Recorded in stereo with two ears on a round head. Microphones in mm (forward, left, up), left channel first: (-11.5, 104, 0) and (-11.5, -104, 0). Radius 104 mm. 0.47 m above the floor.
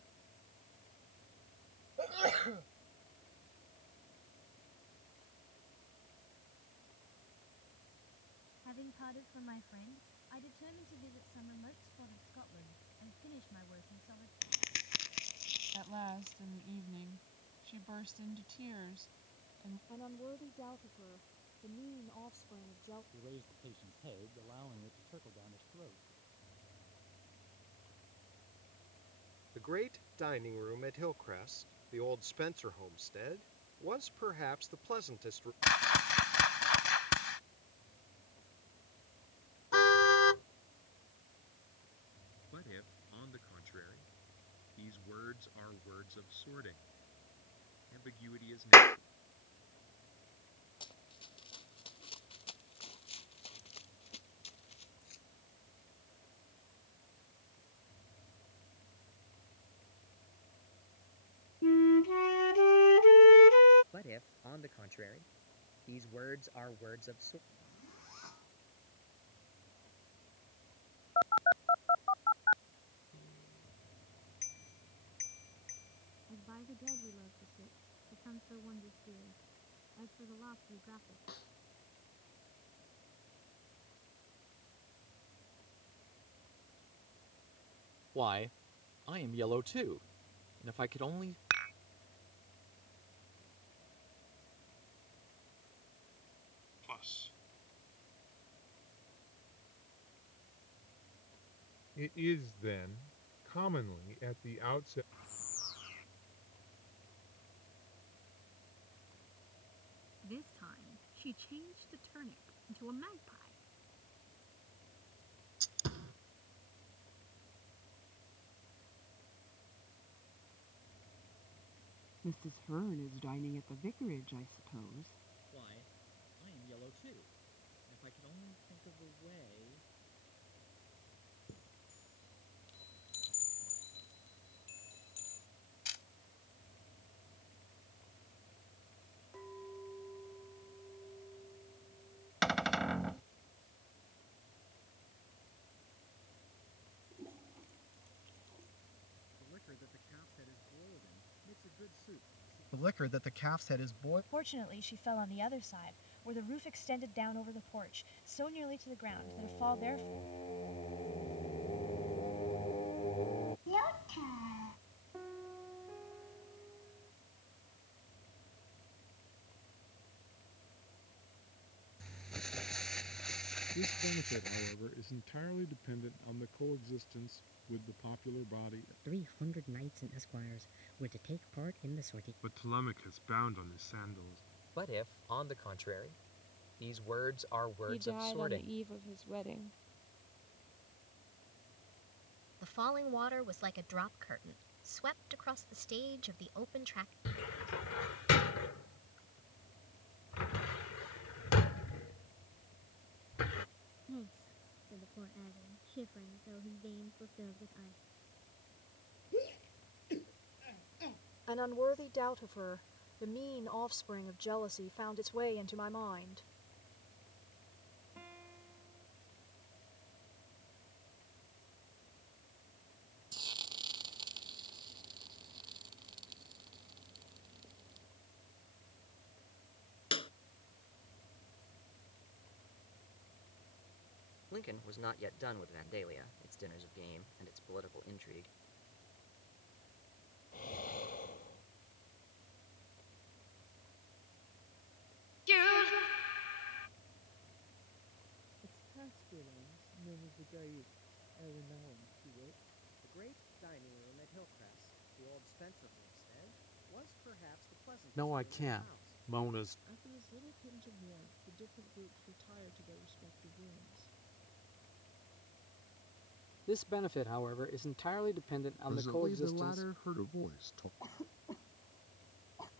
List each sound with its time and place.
2.0 s a sneeze: 30° right (ahead or behind)
8.7 s a woman speaking: 55° left (ahead or behind)
14.4 s a crack: 85° left
15.7 s a woman speaking: 20° right (ahead or behind)
19.9 s a woman speaking: 10° left (ahead or behind)
23.1 s a man speaking: 20° right (ahead or behind)
29.6 s a man speaking: 40° right (ahead or behind)
35.6 s a whoosh: 60° left (ahead or behind)
39.7 s a car horn: 65° left (ahead or behind)
42.5 s a man speaking: 65° left (ahead or behind)
48.7 s a clap: 10° left (ahead or behind)
50.8 s running footsteps: 20° left (ahead or behind); by 54.9 s 25° left (ahead or behind)
55.0 s keys jangling: 75° left (ahead or behind)
61.6 s a flute: 80° left
63.9 s a man speaking: 10° left (ahead or behind)
67.5 s a zipper: 85° left
71.2 s a phone buzzing: 20° left (ahead or behind)
73.1 s a bicycle bell: 50° left (ahead or behind)
76.3 s a woman speaking: 5° right (ahead or behind)
81.3 s a snare drum: 45° left (ahead or behind)
88.2 s a man speaking: 25° right (ahead or behind)
91.5 s dishes clattering: 50° right (ahead or behind)
96.8 s a man speaking: 5° left (ahead or behind)
102.0 s a man speaking: 45° left (ahead or behind)
105.1 s a bird: 70° left (ahead or behind)
110.2 s a woman speaking: 10° right (ahead or behind)
115.6 s a gunshot: 70° right (ahead or behind)
122.2 s a woman speaking: 5° left (ahead or behind)
125.5 s a man speaking: 30° left (ahead or behind)
131.5 s a chime: 55° left (ahead or behind)
135.8 s a camera shutter: 45° left (ahead or behind)
139.3 s a clink: centre (ahead or behind)
142.4 s a cupboard door: centre (ahead or behind)
147.1 s a toilet flushing: 10° right (ahead or behind)
149.4 s a man speaking: 50° left (ahead or behind)
152.7 s a man speaking: 60° left (ahead or behind)
154.3 s a woman speaking: 35° left (ahead or behind)
159.1 s singing: 25° left (ahead or behind)
163.7 s a child speaking: 70° left (ahead or behind)
165.1 s a piano: 5° right (ahead or behind)
172.0 s crumpling: centre (ahead or behind)
173.8 s a man speaking: 60° left (ahead or behind)
179.1 s a man speaking: 35° right (ahead or behind)
182.4 s a man speaking: 55° left (ahead or behind)
184.8 s a man speaking: 20° left (ahead or behind)
187.9 s a woman speaking: centre (ahead or behind)
192.6 s a woman speaking: 65° right (ahead or behind)
197.2 s a cupboard door: 65° left (ahead or behind)
204.1 s a woman speaking: 5° right (ahead or behind)
209.3 s a shout: 45° left (ahead or behind)
211.5 s a woman speaking: 20° left (ahead or behind)
218.2 s a guitar: 10° right (ahead or behind)
223.3 s frying: 20° right (ahead or behind)
230.1 s a clap: 25° left (ahead or behind)
234.5 s a man speaking: 45° left (ahead or behind)
240.5 s breathing: 40° left (ahead or behind)
245.5 s singing: 65° left (ahead or behind)
248.6 s a woman speaking: 15° right (ahead or behind)
253.0 s a man speaking: 35° left (ahead or behind)
258.1 s a man speaking: 15° left (ahead or behind)
259.9 s a woman speaking: 20° right (ahead or behind)
266.7 s a man speaking: 20° left (ahead or behind)
268.9 s a man speaking: 50° left (ahead or behind)
271.0 s a cough: 15° left (ahead or behind)